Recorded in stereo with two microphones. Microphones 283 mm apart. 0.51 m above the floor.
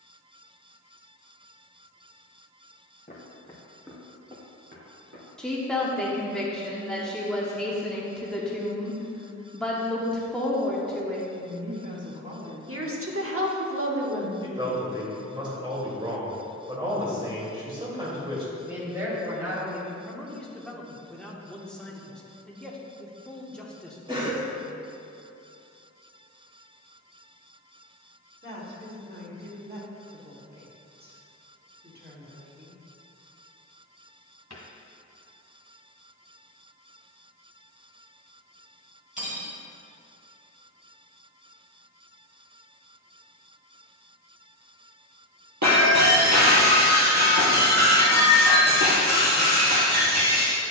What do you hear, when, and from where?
3.1 s footsteps: 30° left (ahead or behind), 2.5 m; by 5.3 s 50° right (ahead or behind), 2.5 m
5.4 s a woman speaking: 5° left (ahead or behind), 0.7 m
11.4 s a woman speaking: 30° right (ahead or behind), 1.2 m
12.7 s a woman speaking: 50° right (ahead or behind), 1.0 m
14.4 s a man speaking: 15° right (ahead or behind), 1.9 m
18.6 s a man speaking: 10° right (ahead or behind), 2.0 m
20.1 s a man speaking: 5° left (ahead or behind), 0.8 m
24.1 s a cough: 15° right (ahead or behind), 1.2 m
28.4 s a woman speaking: 35° right (ahead or behind), 1.5 m
34.5 s a cupboard door: 65° left (ahead or behind), 1.3 m
39.2 s cutlery clinking: 25° right (ahead or behind), 2 m
45.6 s breaking glass: 75° right (ahead or behind), 2 m